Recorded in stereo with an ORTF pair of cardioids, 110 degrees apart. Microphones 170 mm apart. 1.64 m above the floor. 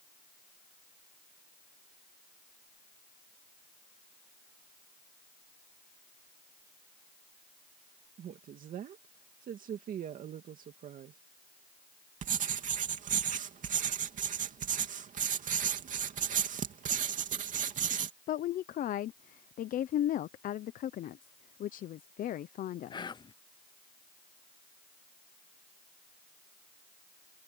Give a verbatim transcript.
"What is that?" said Sophia, a little surprised. But when he cried, they gave him milk out of the coconuts, which he was very fond of.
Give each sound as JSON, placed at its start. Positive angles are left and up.
{"t": 8.2, "sound": "a woman speaking", "azimuth_deg": -55}
{"t": 12.2, "sound": "writing", "azimuth_deg": -50}
{"t": 18.3, "sound": "a woman speaking", "azimuth_deg": 55}
{"t": 22.9, "sound": "whispering", "azimuth_deg": 25}